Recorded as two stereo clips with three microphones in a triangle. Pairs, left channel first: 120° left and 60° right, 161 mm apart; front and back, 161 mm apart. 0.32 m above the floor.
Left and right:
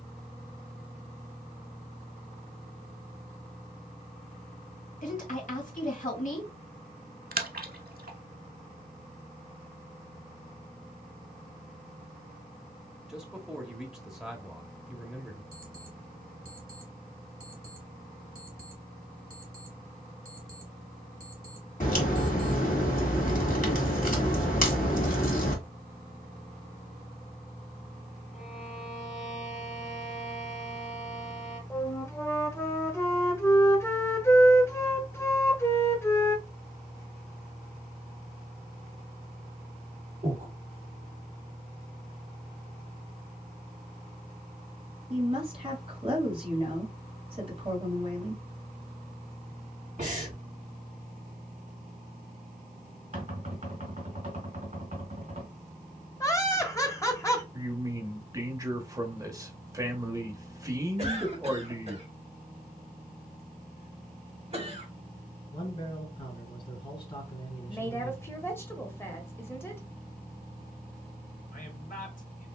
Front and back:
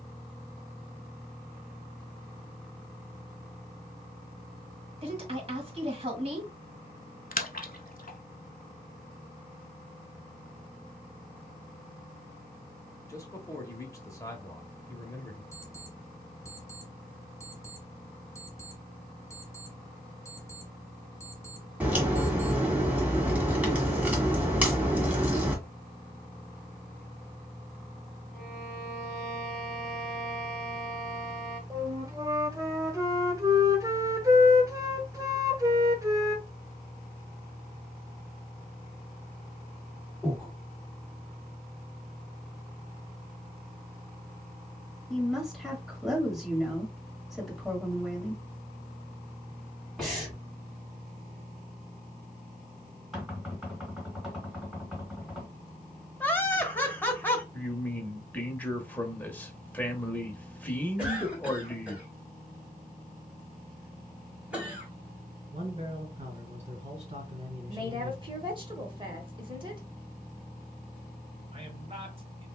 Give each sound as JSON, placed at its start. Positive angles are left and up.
{"t": 5.0, "sound": "a woman speaking", "azimuth_deg": 135, "distance_m": 1.9}
{"t": 7.3, "sound": "a splash", "azimuth_deg": -35, "distance_m": 0.6}
{"t": 13.1, "sound": "a man speaking", "azimuth_deg": 20, "distance_m": 0.9}
{"t": 15.5, "sound": "an alarm clock", "azimuth_deg": -70, "distance_m": 1.8}
{"t": 21.8, "sound": "a crack", "azimuth_deg": 100, "distance_m": 1.7}
{"t": 28.3, "sound": "a violin", "azimuth_deg": 85, "distance_m": 2.0}
{"t": 31.7, "sound": "a flute", "azimuth_deg": 160, "distance_m": 0.9}
{"t": 40.2, "sound": "breathing", "azimuth_deg": -85, "distance_m": 3.0}
{"t": 45.1, "sound": "a woman speaking", "azimuth_deg": -90, "distance_m": 1.8}
{"t": 50.0, "sound": "breathing", "azimuth_deg": -90, "distance_m": 3.0}
{"t": 53.1, "sound": "knocking", "azimuth_deg": -90, "distance_m": 3.5}
{"t": 56.2, "sound": "laughter", "azimuth_deg": 65, "distance_m": 1.0}
{"t": 57.5, "sound": "a man speaking", "azimuth_deg": -60, "distance_m": 0.9}
{"t": 61.0, "sound": "a cough", "azimuth_deg": -100, "distance_m": 2.5}
{"t": 65.5, "sound": "a man speaking", "azimuth_deg": 160, "distance_m": 1.7}
{"t": 67.7, "sound": "a woman speaking", "azimuth_deg": 180, "distance_m": 1.3}
{"t": 71.5, "sound": "a man speaking", "azimuth_deg": 130, "distance_m": 1.8}